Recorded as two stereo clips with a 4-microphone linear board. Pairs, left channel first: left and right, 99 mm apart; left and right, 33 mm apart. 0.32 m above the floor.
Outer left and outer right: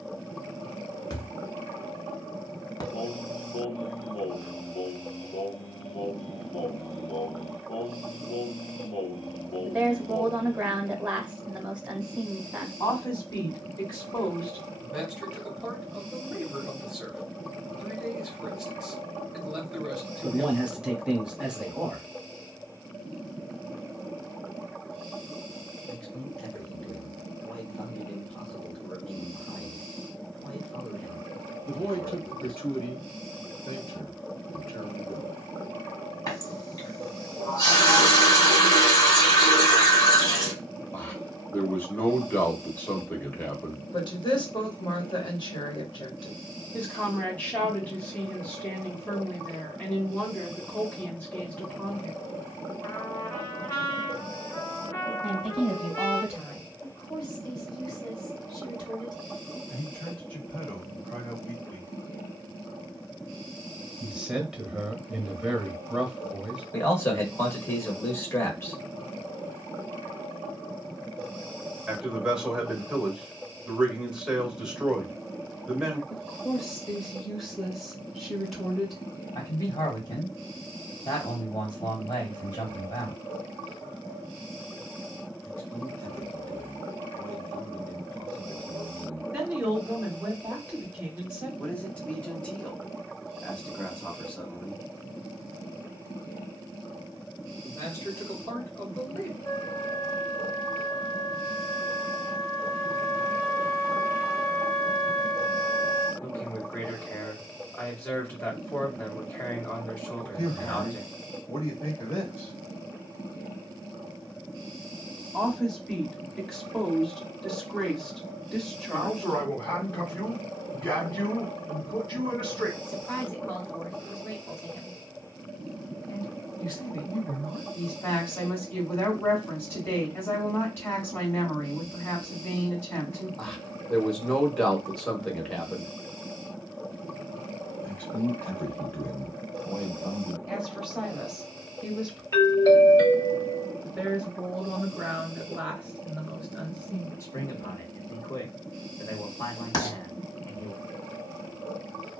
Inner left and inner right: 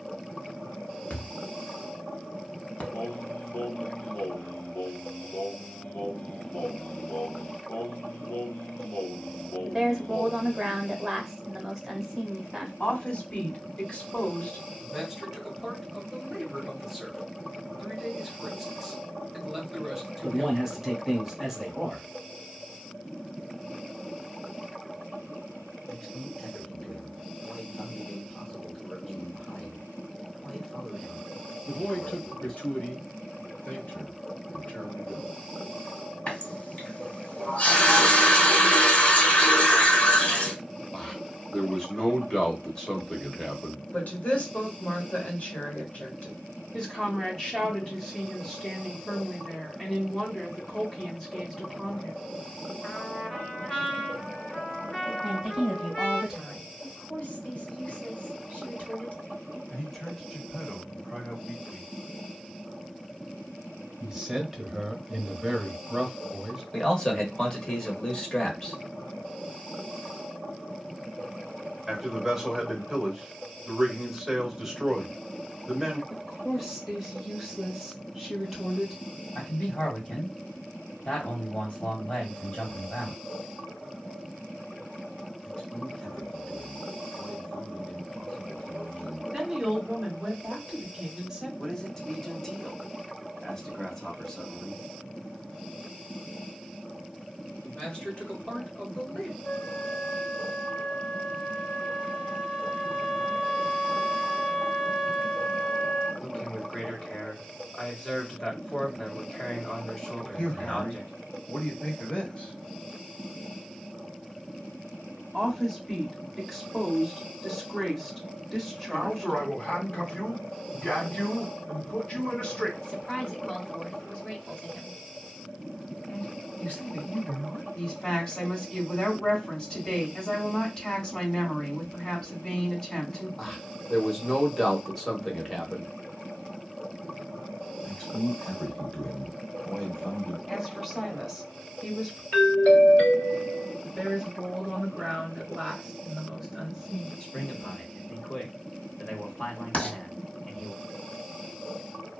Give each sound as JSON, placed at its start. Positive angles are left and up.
{"t": 1.1, "sound": "a thud", "side_deg": 45, "distance_m": 0.7}
{"t": 2.9, "sound": "singing", "side_deg": 65, "distance_m": 0.5}
{"t": 9.6, "sound": "a woman speaking", "side_deg": -10, "distance_m": 1.2}
{"t": 12.8, "sound": "a woman speaking", "side_deg": 50, "distance_m": 1.3}
{"t": 14.8, "sound": "a man speaking", "side_deg": -5, "distance_m": 1.3}
{"t": 20.2, "sound": "a man speaking", "side_deg": -10, "distance_m": 1.0}
{"t": 25.9, "sound": "a man speaking", "side_deg": 10, "distance_m": 1.4}
{"t": 31.6, "sound": "a man speaking", "side_deg": 45, "distance_m": 1.2}
{"t": 36.3, "sound": "a running tap", "side_deg": 40, "distance_m": 1.4}
{"t": 40.9, "sound": "a man speaking", "side_deg": 20, "distance_m": 1.0}
{"t": 43.9, "sound": "a woman speaking", "side_deg": 50, "distance_m": 1.6}
{"t": 46.7, "sound": "a woman speaking", "side_deg": 15, "distance_m": 1.3}
{"t": 52.8, "sound": "a trumpet", "side_deg": 30, "distance_m": 1.9}
{"t": 55.2, "sound": "a woman speaking", "side_deg": -10, "distance_m": 1.5}
{"t": 56.8, "sound": "a woman speaking", "side_deg": 45, "distance_m": 1.9}
{"t": 59.7, "sound": "a man speaking", "side_deg": 15, "distance_m": 1.5}
{"t": 64.0, "sound": "a man speaking", "side_deg": -5, "distance_m": 1.0}
{"t": 66.7, "sound": "a man speaking", "side_deg": 25, "distance_m": 1.0}
{"t": 71.9, "sound": "a man speaking", "side_deg": -5, "distance_m": 1.1}
{"t": 76.1, "sound": "a woman speaking", "side_deg": 0, "distance_m": 1.6}
{"t": 79.3, "sound": "a man speaking", "side_deg": 40, "distance_m": 2.0}
{"t": 85.4, "sound": "a man speaking", "side_deg": 30, "distance_m": 1.8}
{"t": 89.3, "sound": "a woman speaking", "side_deg": -10, "distance_m": 1.6}
{"t": 91.6, "sound": "a man speaking", "side_deg": 15, "distance_m": 0.9}
{"t": 97.6, "sound": "a man speaking", "side_deg": 30, "distance_m": 1.7}
{"t": 99.4, "sound": "a flute", "side_deg": 40, "distance_m": 1.8}
{"t": 106.2, "sound": "a man speaking", "side_deg": 20, "distance_m": 1.2}
{"t": 110.2, "sound": "a man speaking", "side_deg": 30, "distance_m": 1.2}
{"t": 115.3, "sound": "a woman speaking", "side_deg": 5, "distance_m": 0.9}
{"t": 118.9, "sound": "a woman speaking", "side_deg": 40, "distance_m": 2.0}
{"t": 122.8, "sound": "a woman speaking", "side_deg": 30, "distance_m": 1.7}
{"t": 126.1, "sound": "a woman speaking", "side_deg": 45, "distance_m": 1.9}
{"t": 127.7, "sound": "a woman speaking", "side_deg": 25, "distance_m": 1.6}
{"t": 133.4, "sound": "a man speaking", "side_deg": 5, "distance_m": 0.9}
{"t": 137.8, "sound": "a man speaking", "side_deg": 20, "distance_m": 0.9}
{"t": 140.5, "sound": "a woman speaking", "side_deg": -5, "distance_m": 1.1}
{"t": 142.3, "sound": "a doorbell", "side_deg": 40, "distance_m": 2.0}
{"t": 143.8, "sound": "a woman speaking", "side_deg": -10, "distance_m": 1.7}
{"t": 147.2, "sound": "a man speaking", "side_deg": 30, "distance_m": 1.0}
{"t": 149.7, "sound": "writing", "side_deg": 40, "distance_m": 1.2}